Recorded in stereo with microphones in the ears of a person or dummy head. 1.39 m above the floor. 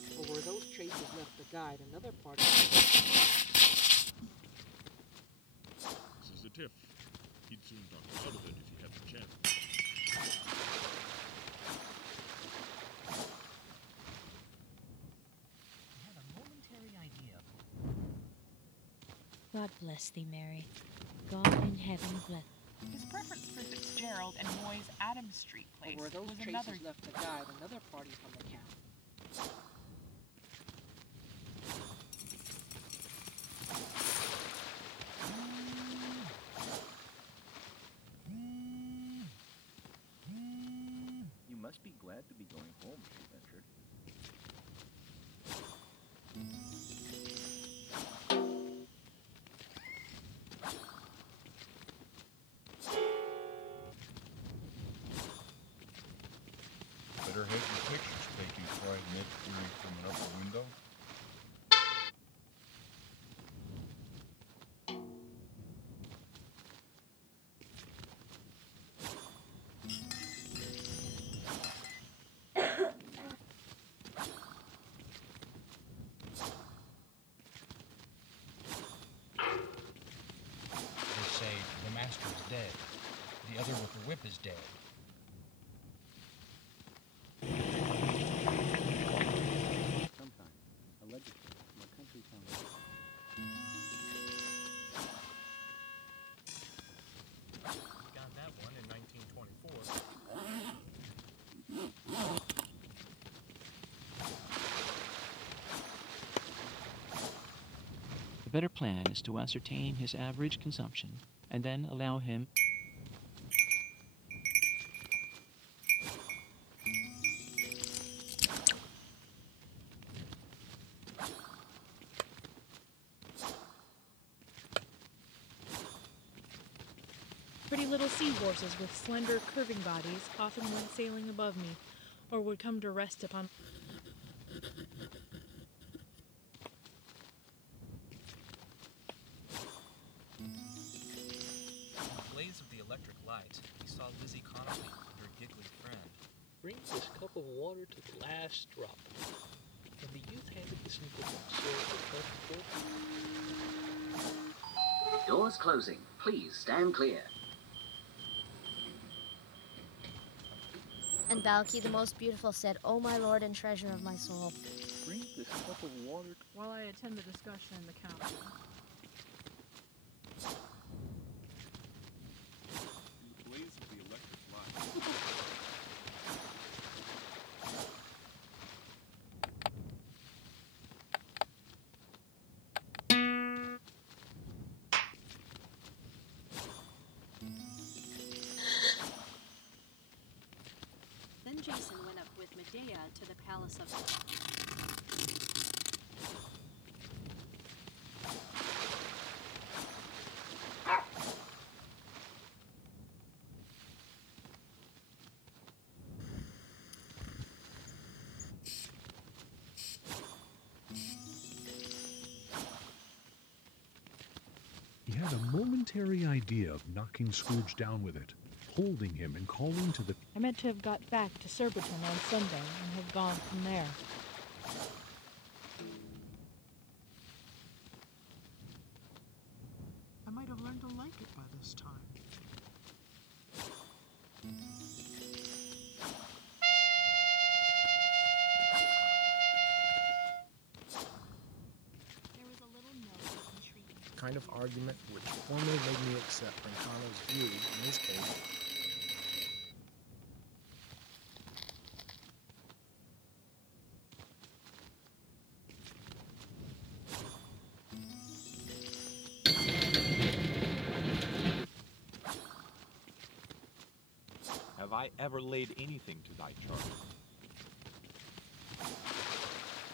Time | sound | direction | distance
0.2 | a woman speaking | centre (ahead or behind) | ?
2.4 | crumpling | 30° left (ahead or behind) | ?
4.2 | a snare drum | 65° left (ahead or behind) | ?
6.2 | a man speaking | 40° left (ahead or behind) | ?
9.4 | dishes clattering | 45° right (ahead or behind) | ?
15.9 | a man speaking | 15° right (ahead or behind) | ?
19.5 | a woman speaking | 35° left (ahead or behind) | ?
21.4 | a door slam | 45° right (ahead or behind) | ?
22.9 | a woman speaking | 10° left (ahead or behind) | ?
25.8 | a woman speaking | centre (ahead or behind) | ?
32.1 | a dropped coin | 45° left (ahead or behind) | ?
35.2 | a phone buzzing | 50° right (ahead or behind) | ?
41.5 | a man speaking | 5° left (ahead or behind) | ?
48.3 | a snare drum | 45° left (ahead or behind) | ?
49.6 | a cat meowing | 60° left (ahead or behind) | ?
52.9 | a piano | 35° right (ahead or behind) | ?
57.3 | a man speaking | 45° left (ahead or behind) | ?
61.7 | a car horn | 70° left (ahead or behind) | ?
64.9 | a snare drum | 25° left (ahead or behind) | ?
69.9 | a clink | 55° left (ahead or behind) | ?
72.5 | a cough | 10° right (ahead or behind) | ?
79.4 | a clunk | 75° left (ahead or behind) | ?
81.2 | a man speaking | 35° left (ahead or behind) | ?
87.4 | boiling | 35° left (ahead or behind) | ?
90.2 | a man speaking | 15° left (ahead or behind) | ?
92.7 | a trumpet | 35° left (ahead or behind) | ?
96.5 | a chime | 55° left (ahead or behind) | ?
98.0 | a man speaking | 60° left (ahead or behind) | ?
100.0 | a zipper | 30° right (ahead or behind) | ?
106.4 | chopping | 30° left (ahead or behind) | ?
108.5 | a man speaking | centre (ahead or behind) | ?
112.6 | a bell | 45° right (ahead or behind) | ?
117.8 | a crack | 75° left (ahead or behind) | ?
122.2 | chopping | 45° right (ahead or behind) | ?
127.7 | a woman speaking | 35° left (ahead or behind) | ?
133.6 | writing | 55° left (ahead or behind) | ?
136.7 | chopping | 10° left (ahead or behind) | ?
142.1 | a man speaking | 65° left (ahead or behind) | ?
146.6 | a man speaking | 35° left (ahead or behind) | ?
152.7 | a flute | 85° left | ?
154.6 | a sliding door | 60° right (ahead or behind) | ?
161.3 | a woman speaking | 70° left (ahead or behind) | ?
165.1 | a man speaking | 20° right (ahead or behind) | ?
166.5 | a woman speaking | 15° right (ahead or behind) | ?
173.2 | a man speaking | 60° left (ahead or behind) | ?
174.9 | a giggle | 85° left | ?
179.4 | an alarm clock | 35° left (ahead or behind) | ?
183.1 | a guitar | 35° left (ahead or behind) | ?
184.9 | a gunshot | 60° right (ahead or behind) | ?
188.6 | a gasp | 20° left (ahead or behind) | ?
191.4 | a woman speaking | 70° left (ahead or behind) | ?
194.1 | tearing paper | 70° left (ahead or behind) | ?
200.8 | a dog barking | 5° left (ahead or behind) | ?
206.2 | a bird | 50° left (ahead or behind) | ?
208.6 | a hiss | 40° left (ahead or behind) | ?
215.1 | a man speaking | 40° left (ahead or behind) | ?
220.3 | a woman speaking | 30° left (ahead or behind) | ?
225.8 | a snare drum | 90° left | ?
230.3 | a woman speaking | 75° left (ahead or behind) | ?
236.6 | a trumpet | 50° right (ahead or behind) | ?
242.3 | a woman speaking | 10° left (ahead or behind) | ?
244.2 | a man speaking | 80° right | ?
247.3 | a phone ringing | 5° right (ahead or behind) | ?
250.9 | tearing paper | 5° left (ahead or behind) | ?
254.8 | a thud | 35° left (ahead or behind) | ?
259.4 | a bell | 5° right (ahead or behind) | ?
264.8 | a man speaking | 25° left (ahead or behind) | ?